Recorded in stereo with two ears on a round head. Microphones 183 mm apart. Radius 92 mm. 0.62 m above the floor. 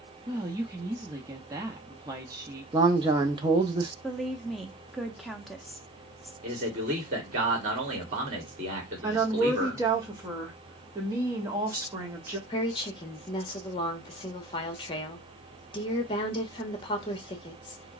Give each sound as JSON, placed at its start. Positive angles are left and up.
{"t": 0.3, "sound": "a woman speaking", "side_deg": -15, "distance_m": 0.8}
{"t": 2.7, "sound": "a man speaking", "side_deg": -20, "distance_m": 0.6}
{"t": 4.0, "sound": "a woman speaking", "side_deg": 0, "distance_m": 0.7}
{"t": 6.4, "sound": "a man speaking", "side_deg": -40, "distance_m": 1.7}
{"t": 9.0, "sound": "a woman speaking", "side_deg": -15, "distance_m": 1.3}
{"t": 12.5, "sound": "a woman speaking", "side_deg": 25, "distance_m": 1.0}